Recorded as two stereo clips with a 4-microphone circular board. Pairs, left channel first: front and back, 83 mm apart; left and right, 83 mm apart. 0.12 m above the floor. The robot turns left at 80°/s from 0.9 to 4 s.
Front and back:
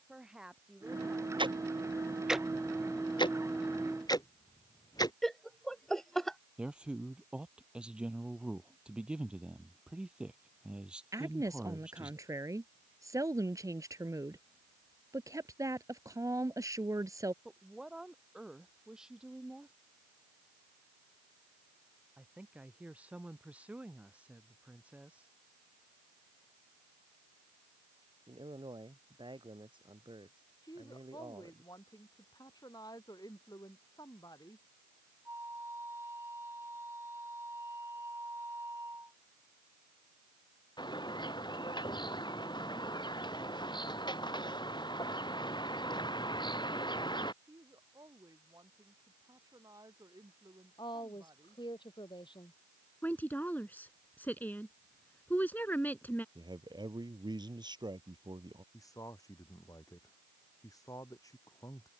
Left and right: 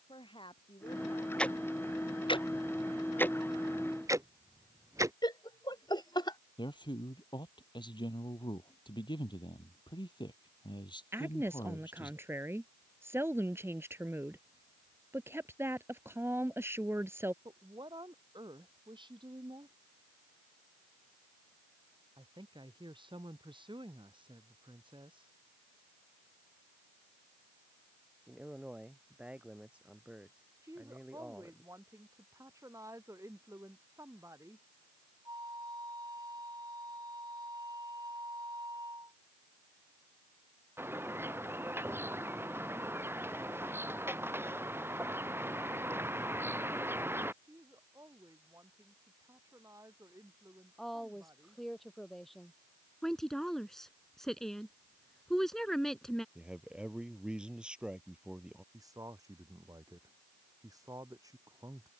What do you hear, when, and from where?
0.1 s a woman speaking: 100° left; by 1.3 s 65° left
1.4 s ticking: 170° left; by 5.1 s 40° right
5.2 s laughter: 85° left
6.6 s a man speaking: 100° left
11.1 s a woman speaking: 145° right
17.4 s a woman speaking: 100° right
22.2 s a woman speaking: 105° right
28.3 s a man speaking: 165° right
30.6 s a woman speaking: 40° right
35.2 s a flute: 125° right
40.8 s a bird: 25° right
47.4 s a woman speaking: 140° right
50.8 s a woman speaking: straight ahead
53.0 s a woman speaking: 10° left
56.4 s a man speaking: 165° right
58.7 s a man speaking: 45° right